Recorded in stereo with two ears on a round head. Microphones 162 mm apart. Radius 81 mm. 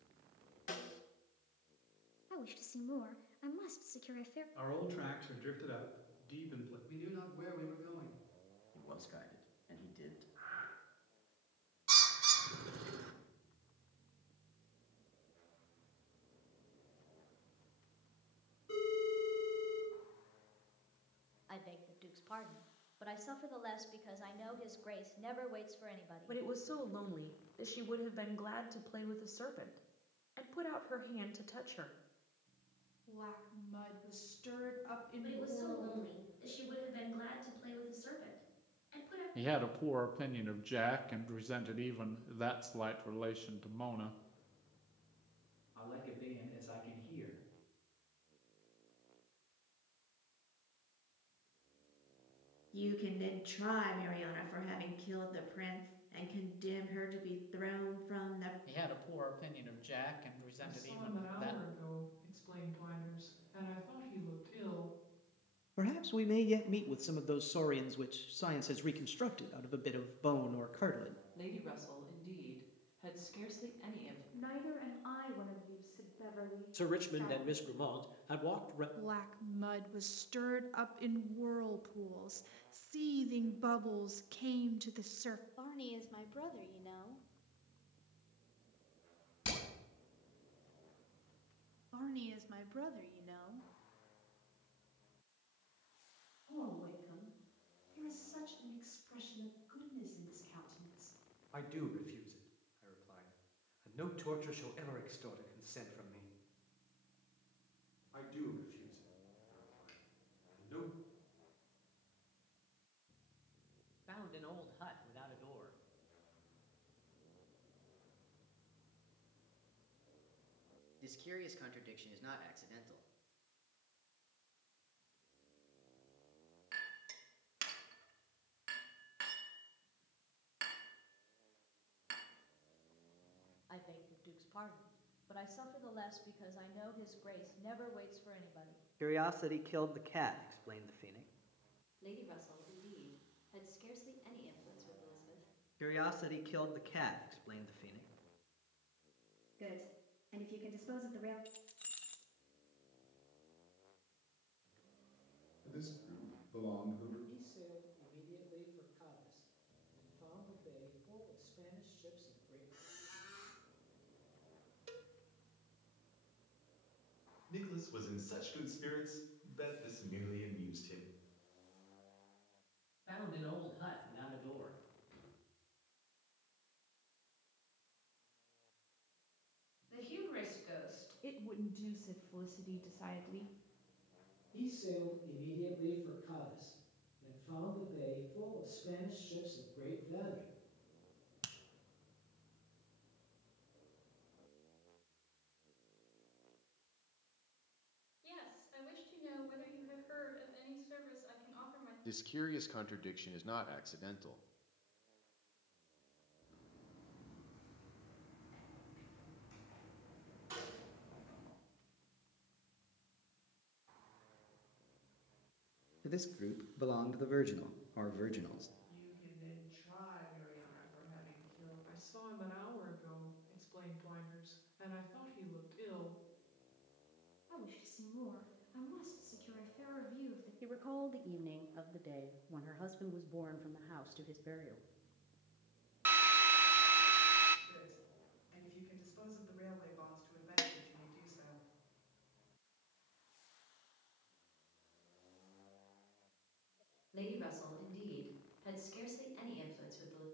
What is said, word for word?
I wish to see more. I must secure a fair. Our old tracks are drifted up, deep in place. We knew not where we were going. He was guided, and he did. I beg the Duke's pardon, but I suffer the less because I know his grace never waits for anybody. But it was so lonely that she would have been glad to play with the serpent, and put out her hand to touch her. Black mud was stirred up in But it was so lonely that she would have been glad to play with the serpent, and put out. He had a poor opinion of Jack and resented even that slight relation to Mona. I like a band as I can hear. You can then try Mariana for having killed the prince and condemn her to be thrown from the. He had a poor opinion of Jack and resented even that. I saw him an hour ago, explained Blinders, and I thought he looked ill. Perhaps we may yet meet with some of those saurians which science has reconstructed out of a bit of bone or cartilage. Lady Russell, indeed, had scarcely any inf- Neither am I one of you, said Beverly. Sir Richmond and Miss Grammont had walked. Re- Black mud was stirred up in whirlpools. Seething bubbles came to the surface. Barney is my brother, you know. Barney is my brother, you know. Oh, Wickham, there is such an expression of goodness in this countenance. I do refuse it, I replied, and no torture shall ever extort a consent from me. I do refuse it, I replied, and no. Found an old hut without a door. This curious contradiction is not accidental. I beg the Duke's pardon, but I suffer the less because I know his grace never waits for anybody. Curiosity killed the cat, explained the Phoenix. Lady Russell, indeed, had scarcely any influence with Elizabeth. Curiosity killed the cat, explained the Phoenix. Good. And if you can dispose of the rail... This group belonged to... He sailed immediately for Cadiz and found the bay full of Spanish ships of great... Nicholas was in such good spirits that this merely amused him. Found an old hut without a door. The humorous ghost. It wouldn't do, said Felicity decidedly. He sailed immediately for Cadiz and found the bay full of Spanish ships of great value. Yes, I wish to know whether you have heard of any service I can offer my... This curious contradiction is not accidental. To this group belonged the virginal, or virginals. You can then try Mariana for having killed... I saw him an hour ago, explained Blinders, and I thought he looked ill. I wish to see more. I must secure a fairer view of the... He recalled the evening of the day when her husband was borne from the house to his burial. Good. And if you can dispose of the railway bonds to advantage, you may do so. Lady Russell, indeed, had scarcely any influence with the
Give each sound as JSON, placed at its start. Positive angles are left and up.
{"t": 0.7, "sound": "a snare drum", "side_deg": 40, "distance_m": 1.2}
{"t": 2.3, "sound": "a woman speaking", "side_deg": 50, "distance_m": 0.8}
{"t": 4.5, "sound": "a man speaking", "side_deg": 80, "distance_m": 3.5}
{"t": 6.9, "sound": "a man speaking", "side_deg": 70, "distance_m": 5.5}
{"t": 8.7, "sound": "a man speaking", "side_deg": 65, "distance_m": 2.0}
{"t": 10.3, "sound": "breathing", "side_deg": -15, "distance_m": 5.0}
{"t": 11.9, "sound": "a bird", "side_deg": -85, "distance_m": 1.3}
{"t": 18.7, "sound": "a phone ringing", "side_deg": 85, "distance_m": 8.5}
{"t": 21.5, "sound": "a woman speaking", "side_deg": 0, "distance_m": 1.4}
{"t": 26.3, "sound": "a woman speaking", "side_deg": 15, "distance_m": 1.2}
{"t": 33.1, "sound": "a woman speaking", "side_deg": 45, "distance_m": 3.5}
{"t": 35.2, "sound": "a woman speaking", "side_deg": 80, "distance_m": 8.0}
{"t": 39.4, "sound": "a man speaking", "side_deg": 0, "distance_m": 0.7}
{"t": 45.8, "sound": "a man speaking", "side_deg": 75, "distance_m": 4.5}
{"t": 52.7, "sound": "a woman speaking", "side_deg": 60, "distance_m": 3.0}
{"t": 58.7, "sound": "a man speaking", "side_deg": 45, "distance_m": 1.5}
{"t": 60.6, "sound": "a woman speaking", "side_deg": 65, "distance_m": 5.0}
{"t": 65.8, "sound": "a man speaking", "side_deg": 35, "distance_m": 0.6}
{"t": 71.3, "sound": "a woman speaking", "side_deg": 30, "distance_m": 3.0}
{"t": 74.3, "sound": "a woman speaking", "side_deg": 70, "distance_m": 1.7}
{"t": 76.7, "sound": "a man speaking", "side_deg": 50, "distance_m": 1.2}
{"t": 79.0, "sound": "a woman speaking", "side_deg": -60, "distance_m": 0.7}
{"t": 85.6, "sound": "a woman speaking", "side_deg": 25, "distance_m": 0.8}
{"t": 89.4, "sound": "hammering", "side_deg": 70, "distance_m": 7.5}
{"t": 91.9, "sound": "a woman speaking", "side_deg": -70, "distance_m": 0.8}
{"t": 96.5, "sound": "a woman speaking", "side_deg": 75, "distance_m": 6.5}
{"t": 101.5, "sound": "a man speaking", "side_deg": 10, "distance_m": 2.0}
{"t": 108.1, "sound": "a man speaking", "side_deg": 85, "distance_m": 5.5}
{"t": 109.9, "sound": "a finger snap", "side_deg": 60, "distance_m": 5.0}
{"t": 114.1, "sound": "a man speaking", "side_deg": 10, "distance_m": 1.9}
{"t": 121.0, "sound": "a man speaking", "side_deg": -60, "distance_m": 1.4}
{"t": 126.7, "sound": "a clink", "side_deg": -55, "distance_m": 1.6}
{"t": 133.7, "sound": "a woman speaking", "side_deg": 20, "distance_m": 1.8}
{"t": 139.0, "sound": "a man speaking", "side_deg": -15, "distance_m": 0.8}
{"t": 142.0, "sound": "a woman speaking", "side_deg": 30, "distance_m": 3.5}
{"t": 145.8, "sound": "a man speaking", "side_deg": 70, "distance_m": 1.0}
{"t": 149.6, "sound": "a woman speaking", "side_deg": -40, "distance_m": 3.0}
{"t": 151.4, "sound": "keys jangling", "side_deg": 5, "distance_m": 0.6}
{"t": 155.6, "sound": "a man speaking", "side_deg": 75, "distance_m": 6.5}
{"t": 157.3, "sound": "a man speaking", "side_deg": 0, "distance_m": 3.0}
{"t": 162.7, "sound": "a squeak", "side_deg": 60, "distance_m": 4.5}
{"t": 164.9, "sound": "a cowbell", "side_deg": -35, "distance_m": 1.0}
{"t": 167.5, "sound": "a man speaking", "side_deg": 85, "distance_m": 5.0}
{"t": 173.1, "sound": "a man speaking", "side_deg": 75, "distance_m": 6.0}
{"t": 175.1, "sound": "a drawer", "side_deg": 70, "distance_m": 6.0}
{"t": 179.9, "sound": "a woman speaking", "side_deg": 80, "distance_m": 6.5}
{"t": 181.2, "sound": "a woman speaking", "side_deg": 10, "distance_m": 0.9}
{"t": 184.5, "sound": "a man speaking", "side_deg": 70, "distance_m": 6.5}
{"t": 191.4, "sound": "a finger snap", "side_deg": -20, "distance_m": 0.8}
{"t": 198.2, "sound": "a woman speaking", "side_deg": 55, "distance_m": 5.5}
{"t": 202.1, "sound": "a man speaking", "side_deg": 25, "distance_m": 0.7}
{"t": 206.4, "sound": "footsteps", "side_deg": 50, "distance_m": 2.5}
{"t": 210.5, "sound": "a snare drum", "side_deg": -15, "distance_m": 5.0}
{"t": 216.0, "sound": "a man speaking", "side_deg": 60, "distance_m": 1.0}
{"t": 218.9, "sound": "a woman speaking", "side_deg": 70, "distance_m": 5.5}
{"t": 221.9, "sound": "a woman speaking", "side_deg": 55, "distance_m": 4.0}
{"t": 227.5, "sound": "a woman speaking", "side_deg": 60, "distance_m": 2.5}
{"t": 230.6, "sound": "a woman speaking", "side_deg": -10, "distance_m": 0.9}
{"t": 236.1, "sound": "a drill", "side_deg": -10, "distance_m": 0.5}
{"t": 237.7, "sound": "a woman speaking", "side_deg": 80, "distance_m": 8.0}
{"t": 240.6, "sound": "a snare drum", "side_deg": 20, "distance_m": 0.7}
{"t": 247.1, "sound": "a woman speaking", "side_deg": 75, "distance_m": 6.5}